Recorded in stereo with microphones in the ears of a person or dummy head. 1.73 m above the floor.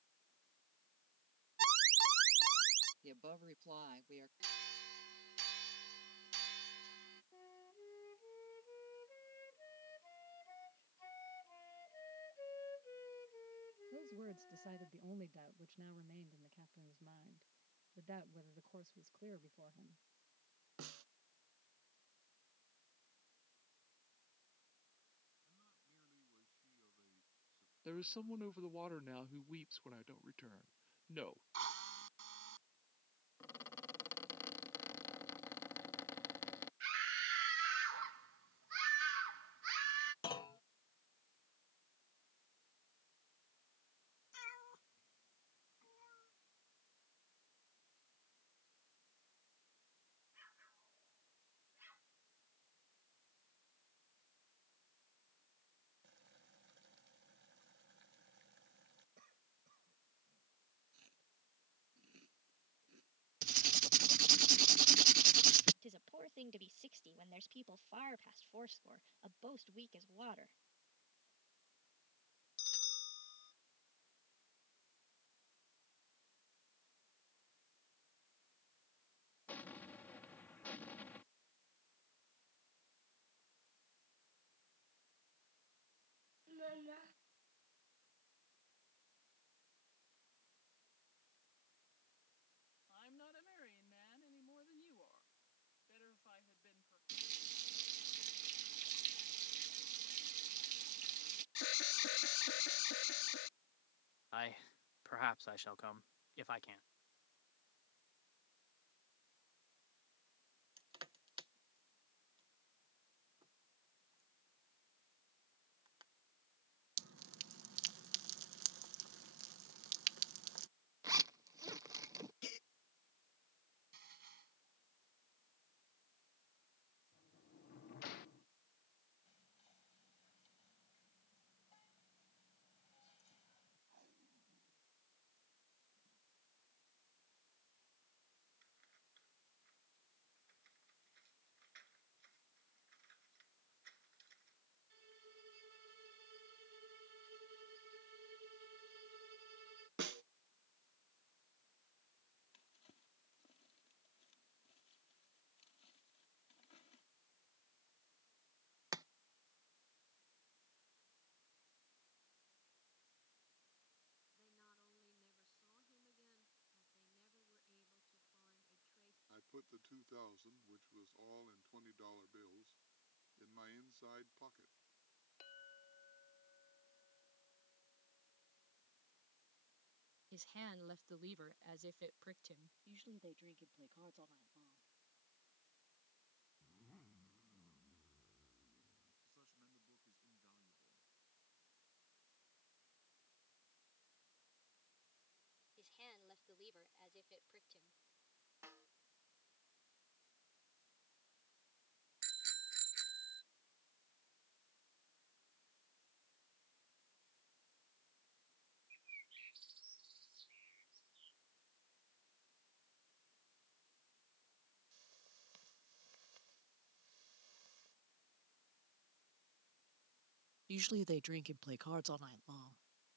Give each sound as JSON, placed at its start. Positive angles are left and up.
{"t": 1.6, "sound": "an alarm", "side_deg": -70}
{"t": 3.0, "sound": "a woman speaking", "side_deg": -45}
{"t": 4.4, "sound": "a bell", "side_deg": -60}
{"t": 7.3, "sound": "a flute", "side_deg": 15}
{"t": 13.9, "sound": "a woman speaking", "side_deg": -50}
{"t": 20.8, "sound": "a snare drum", "side_deg": -70}
{"t": 25.4, "sound": "a man speaking", "side_deg": -75}
{"t": 27.9, "sound": "a woman speaking", "side_deg": -5}
{"t": 31.5, "sound": "a drill", "side_deg": -65}
{"t": 33.4, "sound": "a squeak", "side_deg": 15}
{"t": 36.8, "sound": "a scream", "side_deg": -70}
{"t": 40.2, "sound": "a clunk", "side_deg": 25}
{"t": 44.3, "sound": "a cat meowing", "side_deg": 55}
{"t": 50.3, "sound": "an explosion", "side_deg": -10}
{"t": 56.0, "sound": "boiling", "side_deg": -60}
{"t": 59.2, "sound": "a cough", "side_deg": -55}
{"t": 60.9, "sound": "chewing", "side_deg": -85}
{"t": 63.4, "sound": "writing", "side_deg": -45}
{"t": 65.8, "sound": "a woman speaking", "side_deg": -40}
{"t": 72.6, "sound": "a bell", "side_deg": 50}
{"t": 79.5, "sound": "an explosion", "side_deg": 10}
{"t": 86.5, "sound": "a child speaking", "side_deg": -45}
{"t": 92.9, "sound": "a woman speaking", "side_deg": 50}
{"t": 97.1, "sound": "a running tap", "side_deg": -45}
{"t": 101.5, "sound": "an alarm", "side_deg": 70}
{"t": 104.3, "sound": "a man speaking", "side_deg": 60}
{"t": 110.8, "sound": "crushing", "side_deg": -25}
{"t": 117.0, "sound": "dripping", "side_deg": -70}
{"t": 121.0, "sound": "a zipper", "side_deg": -20}
{"t": 122.4, "sound": "a gasp", "side_deg": 65}
{"t": 123.9, "sound": "dishes clattering", "side_deg": -55}
{"t": 127.1, "sound": "a sliding door", "side_deg": 50}
{"t": 129.2, "sound": "whispering", "side_deg": 35}
{"t": 133.9, "sound": "tape being pulled", "side_deg": -50}
{"t": 138.6, "sound": "keys jangling", "side_deg": -60}
{"t": 144.9, "sound": "a violin", "side_deg": -60}
{"t": 150.0, "sound": "a snare drum", "side_deg": -60}
{"t": 152.5, "sound": "a drawer", "side_deg": 35}
{"t": 158.9, "sound": "chopping", "side_deg": -20}
{"t": 164.3, "sound": "a woman speaking", "side_deg": 5}
{"t": 169.3, "sound": "a man speaking", "side_deg": -65}
{"t": 175.4, "sound": "a clink", "side_deg": 40}
{"t": 180.3, "sound": "a woman speaking", "side_deg": -65}
{"t": 182.9, "sound": "a woman speaking", "side_deg": -35}
{"t": 186.6, "sound": "a zipper", "side_deg": 5}
{"t": 189.2, "sound": "a man speaking", "side_deg": -85}
{"t": 195.8, "sound": "a woman speaking", "side_deg": 0}
{"t": 198.6, "sound": "a snare drum", "side_deg": -10}
{"t": 202.2, "sound": "a bicycle bell", "side_deg": -60}
{"t": 208.9, "sound": "a bird", "side_deg": -30}
{"t": 214.9, "sound": "a whoosh", "side_deg": -75}
{"t": 220.7, "sound": "a woman speaking", "side_deg": -85}